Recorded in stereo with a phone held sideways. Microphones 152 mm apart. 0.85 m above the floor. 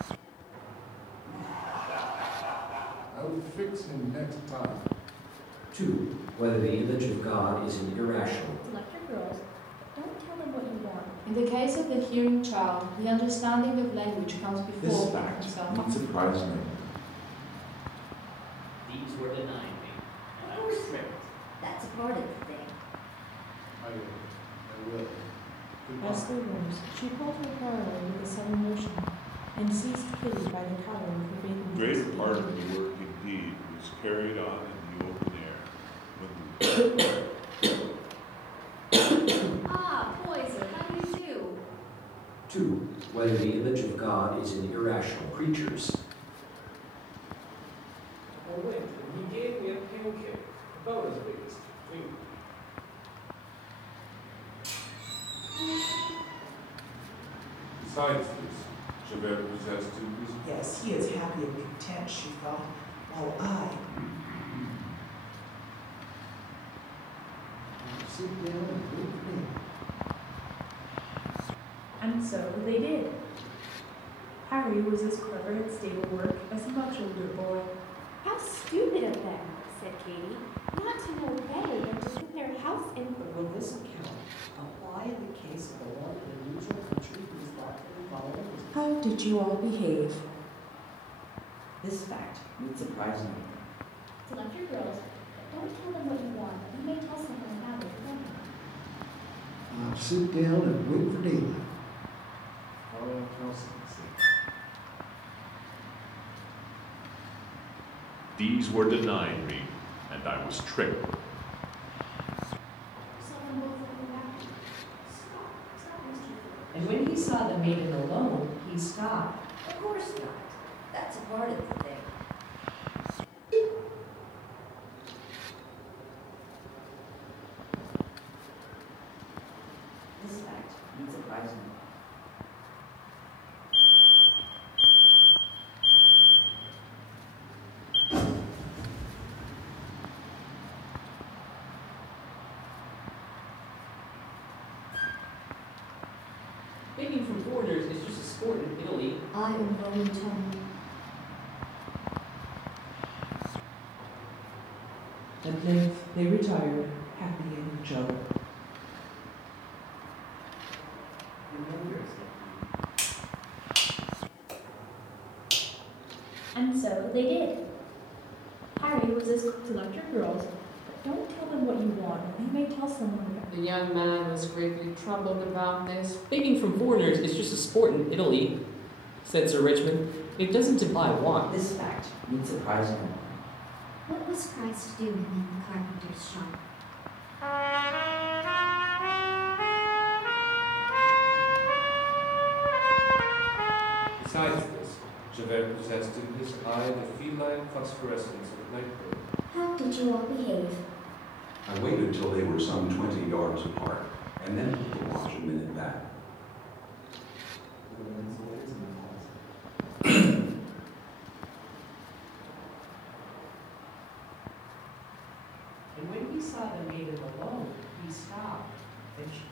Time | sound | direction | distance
1.3 | laughter | 50° right (ahead or behind) | 0.6 m
3.1 | a man speaking | 5° right (ahead or behind) | 1.7 m
5.7 | a man speaking | 65° left (ahead or behind) | 2 m
8.6 | a woman speaking | 30° right (ahead or behind) | 0.8 m
11.3 | a woman speaking | 45° right (ahead or behind) | 0.9 m
14.8 | a man speaking | 35° left (ahead or behind) | 0.8 m
18.9 | a man speaking | 75° right (ahead or behind) | 1.7 m
20.4 | a woman speaking | 65° left (ahead or behind) | 0.6 m
23.8 | a man speaking | 30° right (ahead or behind) | 1.9 m
26.0 | a woman speaking | 40° left (ahead or behind) | 0.8 m
31.7 | a man speaking | 50° left (ahead or behind) | 0.5 m
36.6 | a cough | 40° right (ahead or behind) | 0.7 m
39.7 | a woman speaking | 15° right (ahead or behind) | 1.3 m
42.5 | a man speaking | 50° left (ahead or behind) | 1.9 m
48.5 | a man speaking | 75° right (ahead or behind) | 2.5 m
54.6 | a squeak | 40° right (ahead or behind) | 1.0 m
57.8 | a man speaking | 20° left (ahead or behind) | 2 m
60.4 | a woman speaking | 55° left (ahead or behind) | 1.6 m
63.9 | throat clearing | 40° right (ahead or behind) | 1.0 m
67.8 | a man speaking | 15° left (ahead or behind) | 1.5 m
72.0 | a woman speaking | 15° right (ahead or behind) | 0.8 m
78.2 | a woman speaking | 45° left (ahead or behind) | 0.7 m
83.2 | a man speaking | 40° right (ahead or behind) | 1.2 m
88.7 | a woman speaking | 30° right (ahead or behind) | 0.6 m
91.8 | a man speaking | 40° left (ahead or behind) | 0.8 m
94.3 | a woman speaking | 40° left (ahead or behind) | 1.5 m
99.7 | a man speaking | 60° right (ahead or behind) | 1.0 m
102.9 | a man speaking | 10° left (ahead or behind) | 0.9 m
104.2 | a flute | 60° left (ahead or behind) | 0.9 m
108.4 | a man speaking | 5° right (ahead or behind) | 0.7 m
113.2 | a woman speaking | 55° left (ahead or behind) | 1.8 m
116.7 | a woman speaking | 40° right (ahead or behind) | 1.8 m
119.6 | a woman speaking | 60° right (ahead or behind) | 1.6 m
123.5 | a cowbell | 80° right | 1.9 m
130.2 | a man speaking | 25° left (ahead or behind) | 2 m
133.7 | a fire alarm | 10° left (ahead or behind) | 1.6 m
138.1 | a bird | 10° left (ahead or behind) | 1.3 m
144.9 | a flute | 60° right (ahead or behind) | 1.3 m
147.0 | a man speaking | 35° left (ahead or behind) | 1.2 m
149.3 | a woman speaking | 25° left (ahead or behind) | 1.1 m
155.4 | a woman speaking | 65° right (ahead or behind) | 0.6 m
161.5 | a man speaking | 55° right (ahead or behind) | 1.2 m
163.0 | a finger snap | centre (ahead or behind) | 1.4 m
166.6 | a woman speaking | 30° left (ahead or behind) | 0.9 m
169.7 | a woman speaking | 45° right (ahead or behind) | 0.6 m
173.5 | a woman speaking | 30° right (ahead or behind) | 0.8 m
176.3 | a man speaking | 35° left (ahead or behind) | 0.6 m
181.5 | a man speaking | 30° right (ahead or behind) | 1.8 m
184.1 | a woman speaking | 30° right (ahead or behind) | 1.1 m
187.4 | a trumpet | 15° left (ahead or behind) | 0.5 m
194.2 | a man speaking | 60° left (ahead or behind) | 1.2 m
199.5 | a woman speaking | 60° right (ahead or behind) | 1.6 m
201.7 | a man speaking | 25° left (ahead or behind) | 1.8 m
207.9 | a man speaking | 40° left (ahead or behind) | 2.0 m
210.0 | throat clearing | 30° right (ahead or behind) | 2 m
215.9 | a woman speaking | 25° right (ahead or behind) | 1.4 m